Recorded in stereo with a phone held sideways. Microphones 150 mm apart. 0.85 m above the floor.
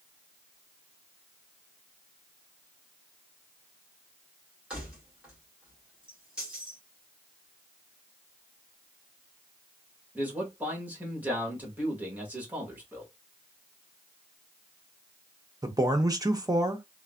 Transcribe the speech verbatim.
It is what binds him down to building as his fathers built. The barn was too far,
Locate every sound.
4.7 s keys jangling: 10° right (ahead or behind), 1.4 m
10.2 s a man speaking: 10° right (ahead or behind), 1.2 m
15.6 s a man speaking: 25° right (ahead or behind), 0.5 m